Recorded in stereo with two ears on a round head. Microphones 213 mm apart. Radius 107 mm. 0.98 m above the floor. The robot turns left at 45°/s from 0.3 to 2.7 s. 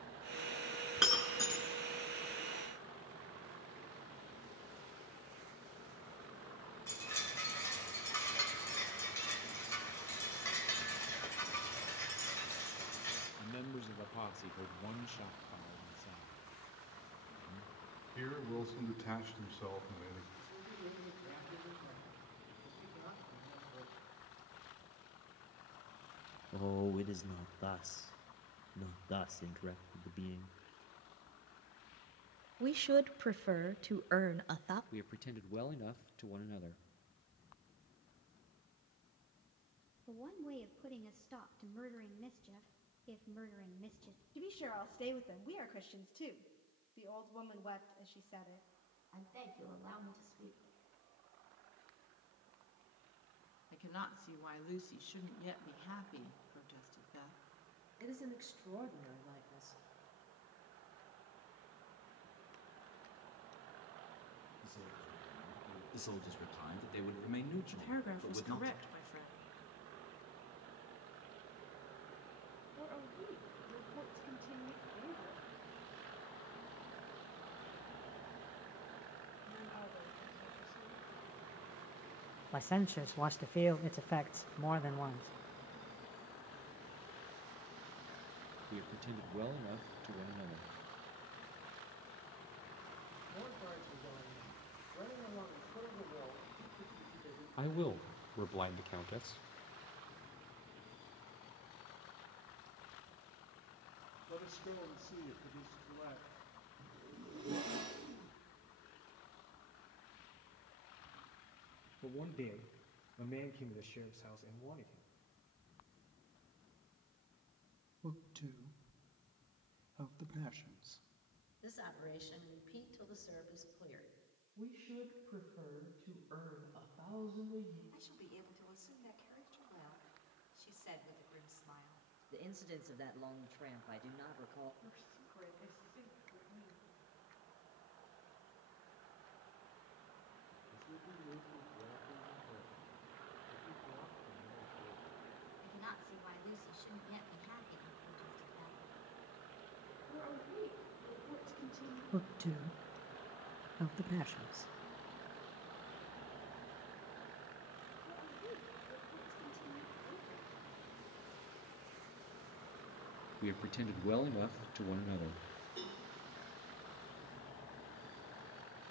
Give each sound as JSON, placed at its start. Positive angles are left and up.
{"t": 1.0, "sound": "breaking glass", "side_deg": -5, "distance_m": 4.5}
{"t": 6.9, "sound": "a chime", "side_deg": 10, "distance_m": 3.5}
{"t": 13.4, "sound": "a man speaking", "side_deg": 30, "distance_m": 0.9}
{"t": 18.1, "sound": "a man speaking", "side_deg": 15, "distance_m": 3.0}
{"t": 20.4, "sound": "a man speaking", "side_deg": -35, "distance_m": 10.0}
{"t": 26.5, "sound": "a man speaking", "side_deg": 30, "distance_m": 0.5}
{"t": 32.6, "sound": "a woman speaking", "side_deg": -45, "distance_m": 0.6}
{"t": 34.9, "sound": "a man speaking", "side_deg": 35, "distance_m": 0.6}
{"t": 40.1, "sound": "a woman speaking", "side_deg": 5, "distance_m": 1.3}
{"t": 44.4, "sound": "a woman speaking", "side_deg": 20, "distance_m": 1.9}
{"t": 49.1, "sound": "a woman speaking", "side_deg": -15, "distance_m": 9.5}
{"t": 53.7, "sound": "a woman speaking", "side_deg": 60, "distance_m": 1.5}
{"t": 58.0, "sound": "a woman speaking", "side_deg": -15, "distance_m": 2.0}
{"t": 64.6, "sound": "a man speaking", "side_deg": 20, "distance_m": 5.5}
{"t": 65.9, "sound": "a man speaking", "side_deg": 85, "distance_m": 2.0}
{"t": 67.7, "sound": "a woman speaking", "side_deg": 55, "distance_m": 1.8}
{"t": 72.8, "sound": "a woman speaking", "side_deg": -10, "distance_m": 2.0}
{"t": 79.5, "sound": "a woman speaking", "side_deg": 40, "distance_m": 4.0}
{"t": 82.5, "sound": "a man speaking", "side_deg": 10, "distance_m": 0.5}
{"t": 88.7, "sound": "a man speaking", "side_deg": -30, "distance_m": 1.0}
{"t": 93.3, "sound": "a woman speaking", "side_deg": 15, "distance_m": 5.0}
{"t": 97.6, "sound": "a man speaking", "side_deg": 20, "distance_m": 0.9}
{"t": 104.3, "sound": "a man speaking", "side_deg": 50, "distance_m": 1.8}
{"t": 106.8, "sound": "a zipper", "side_deg": -20, "distance_m": 3.0}
{"t": 112.0, "sound": "a man speaking", "side_deg": 30, "distance_m": 1.2}
{"t": 118.0, "sound": "a man speaking", "side_deg": -20, "distance_m": 1.1}
{"t": 121.6, "sound": "a woman speaking", "side_deg": 60, "distance_m": 4.0}
{"t": 124.6, "sound": "a woman speaking", "side_deg": -30, "distance_m": 5.5}
{"t": 127.9, "sound": "a woman speaking", "side_deg": 80, "distance_m": 4.0}
{"t": 132.3, "sound": "a man speaking", "side_deg": -45, "distance_m": 1.4}
{"t": 134.8, "sound": "a woman speaking", "side_deg": 10, "distance_m": 9.0}
{"t": 140.7, "sound": "a man speaking", "side_deg": 15, "distance_m": 3.0}
{"t": 145.6, "sound": "a woman speaking", "side_deg": 80, "distance_m": 3.0}
{"t": 150.1, "sound": "a woman speaking", "side_deg": -20, "distance_m": 9.5}
{"t": 152.1, "sound": "a man speaking", "side_deg": -10, "distance_m": 0.7}
{"t": 158.0, "sound": "a woman speaking", "side_deg": 25, "distance_m": 2.5}
{"t": 163.4, "sound": "a man speaking", "side_deg": 40, "distance_m": 1.1}
{"t": 165.8, "sound": "a cowbell", "side_deg": 5, "distance_m": 8.5}